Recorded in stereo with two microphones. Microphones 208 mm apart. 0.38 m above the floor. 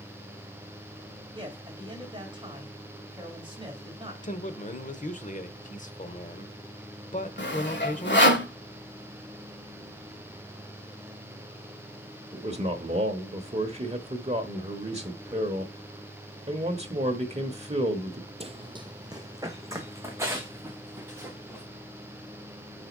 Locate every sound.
1.4 s a man speaking: 25° right (ahead or behind), 2.5 m
4.2 s a man speaking: 40° left (ahead or behind), 1.0 m
7.4 s sawing: 60° left (ahead or behind), 1.5 m
12.3 s a man speaking: 30° right (ahead or behind), 1.2 m
18.4 s running footsteps: 30° right (ahead or behind), 0.7 m; by 21.6 s 10° right (ahead or behind), 3.5 m